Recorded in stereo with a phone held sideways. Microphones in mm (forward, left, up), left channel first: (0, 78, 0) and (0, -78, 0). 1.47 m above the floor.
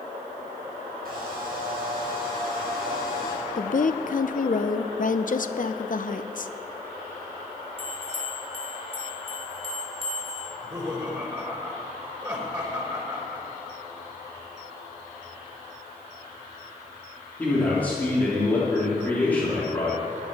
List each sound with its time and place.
1.1 s a camera shutter: 75° right (ahead or behind), 5.5 m
3.6 s a woman speaking: 60° left (ahead or behind), 0.6 m
7.8 s a bell: 35° right (ahead or behind), 2.5 m
10.5 s laughter: 25° right (ahead or behind), 4.5 m
17.4 s a man speaking: 10° left (ahead or behind), 3.5 m